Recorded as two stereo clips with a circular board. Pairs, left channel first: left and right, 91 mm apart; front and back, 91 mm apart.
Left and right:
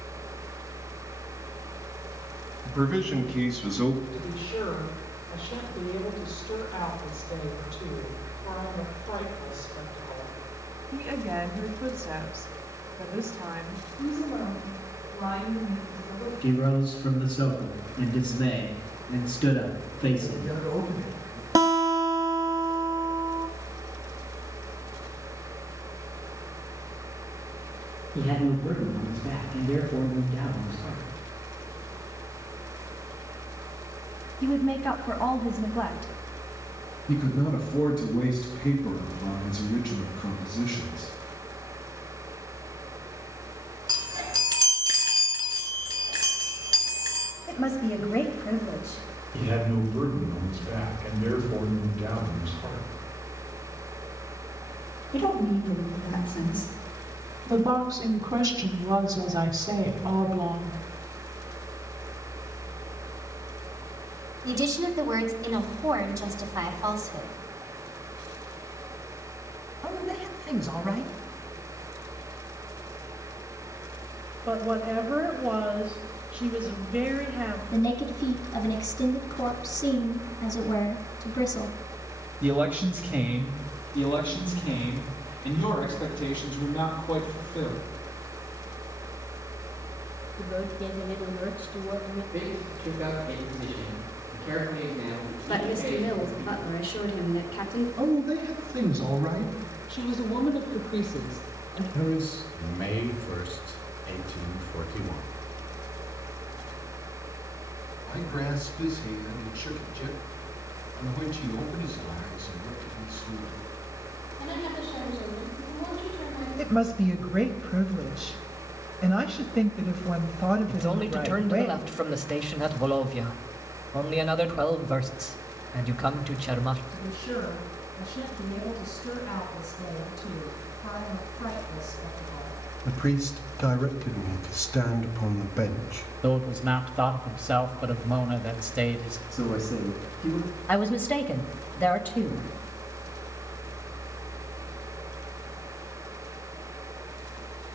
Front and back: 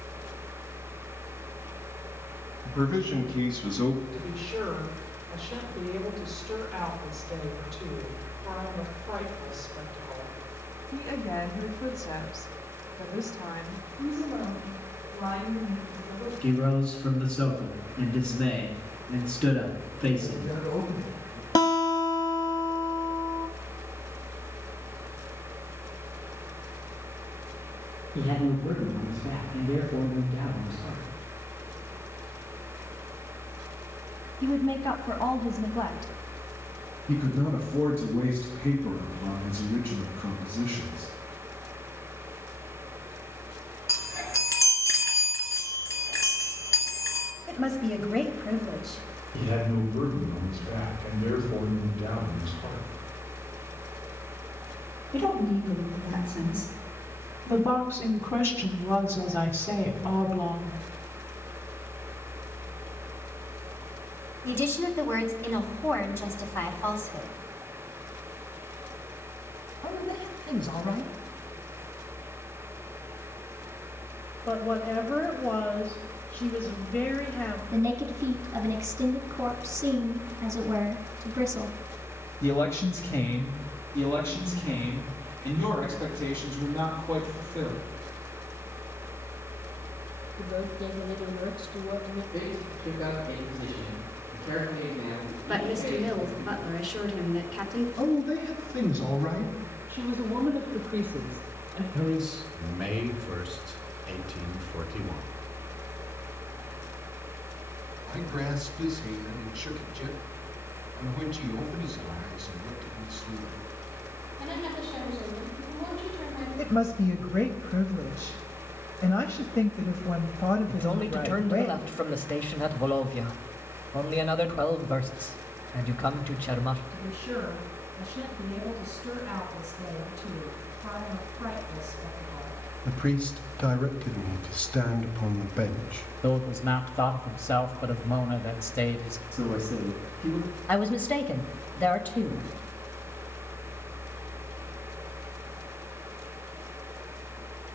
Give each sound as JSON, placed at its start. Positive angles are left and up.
{"t": 2.6, "sound": "a man speaking", "azimuth_deg": -10, "distance_m": 2.0}
{"t": 4.1, "sound": "a woman speaking", "azimuth_deg": 90, "distance_m": 7.5}
{"t": 10.9, "sound": "a woman speaking", "azimuth_deg": -30, "distance_m": 1.7}
{"t": 14.0, "sound": "a woman speaking", "azimuth_deg": 55, "distance_m": 8.0}
{"t": 16.4, "sound": "a man speaking", "azimuth_deg": 75, "distance_m": 3.0}
{"t": 20.2, "sound": "a man speaking", "azimuth_deg": 10, "distance_m": 4.0}
{"t": 21.6, "sound": "a guitar", "azimuth_deg": -40, "distance_m": 1.0}
{"t": 28.1, "sound": "a man speaking", "azimuth_deg": 25, "distance_m": 4.5}
{"t": 34.4, "sound": "a woman speaking", "azimuth_deg": 35, "distance_m": 2.5}
{"t": 37.1, "sound": "a man speaking", "azimuth_deg": 60, "distance_m": 3.0}
{"t": 43.9, "sound": "a chime", "azimuth_deg": -50, "distance_m": 2.0}
{"t": 47.5, "sound": "a woman speaking", "azimuth_deg": 85, "distance_m": 1.3}
{"t": 49.3, "sound": "a man speaking", "azimuth_deg": -10, "distance_m": 8.5}
{"t": 55.1, "sound": "a woman speaking", "azimuth_deg": 65, "distance_m": 7.5}
{"t": 57.5, "sound": "a woman speaking", "azimuth_deg": -60, "distance_m": 2.0}
{"t": 64.4, "sound": "a woman speaking", "azimuth_deg": -55, "distance_m": 2.0}
{"t": 69.8, "sound": "a man speaking", "azimuth_deg": 0, "distance_m": 2.0}
{"t": 74.5, "sound": "a woman speaking", "azimuth_deg": -35, "distance_m": 1.3}
{"t": 77.7, "sound": "a woman speaking", "azimuth_deg": 125, "distance_m": 2.0}
{"t": 82.4, "sound": "a man speaking", "azimuth_deg": -30, "distance_m": 1.1}
{"t": 83.9, "sound": "a man speaking", "azimuth_deg": 60, "distance_m": 6.0}
{"t": 90.4, "sound": "a woman speaking", "azimuth_deg": 20, "distance_m": 2.5}
{"t": 92.3, "sound": "a man speaking", "azimuth_deg": -25, "distance_m": 6.0}
{"t": 95.5, "sound": "a woman speaking", "azimuth_deg": 95, "distance_m": 4.0}
{"t": 98.0, "sound": "a man speaking", "azimuth_deg": -40, "distance_m": 4.0}
{"t": 99.9, "sound": "a woman speaking", "azimuth_deg": 115, "distance_m": 7.5}
{"t": 101.9, "sound": "a man speaking", "azimuth_deg": 100, "distance_m": 2.5}
{"t": 108.1, "sound": "a man speaking", "azimuth_deg": 100, "distance_m": 2.5}
{"t": 114.4, "sound": "a woman speaking", "azimuth_deg": 75, "distance_m": 8.5}
{"t": 116.6, "sound": "a woman speaking", "azimuth_deg": -5, "distance_m": 1.0}
{"t": 120.7, "sound": "a man speaking", "azimuth_deg": -10, "distance_m": 0.9}
{"t": 126.9, "sound": "a woman speaking", "azimuth_deg": 115, "distance_m": 3.5}
{"t": 132.8, "sound": "a man speaking", "azimuth_deg": 65, "distance_m": 1.2}
{"t": 136.2, "sound": "a man speaking", "azimuth_deg": -20, "distance_m": 1.1}
{"t": 139.3, "sound": "a man speaking", "azimuth_deg": 55, "distance_m": 2.5}
{"t": 140.7, "sound": "a woman speaking", "azimuth_deg": 45, "distance_m": 1.1}